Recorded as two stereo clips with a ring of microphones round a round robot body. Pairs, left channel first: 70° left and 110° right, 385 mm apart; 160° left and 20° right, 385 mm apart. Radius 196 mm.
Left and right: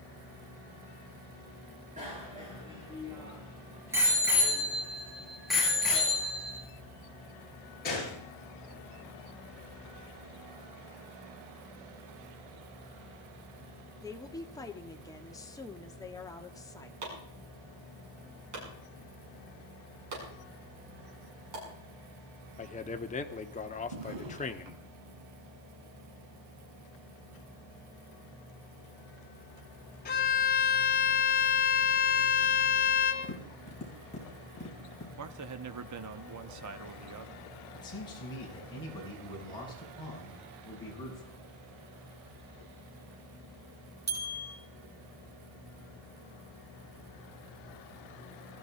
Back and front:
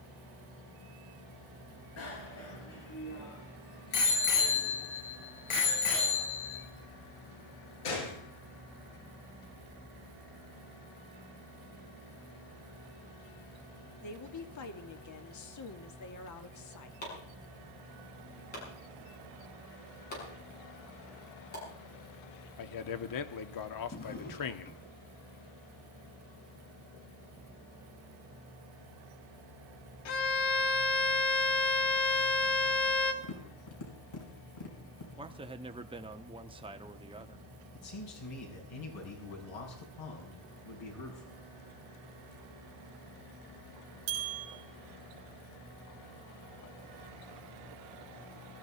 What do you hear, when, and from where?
2.0 s a bicycle bell: 175° left, 6.5 m; by 6.6 s 155° left, 9 m
7.8 s a gunshot: 135° left, 8.5 m
14.0 s a woman speaking: 145° left, 1.5 m
17.0 s chopping: 135° right, 7.5 m
22.6 s a man speaking: 135° left, 1.1 m
23.9 s a drawer: 135° right, 2.0 m
30.1 s a violin: 135° left, 2 m
33.2 s tapping: 140° left, 5 m
35.2 s a man speaking: 95° right, 1.0 m
37.7 s a man speaking: 145° left, 6.5 m
44.1 s a bell: 50° right, 4 m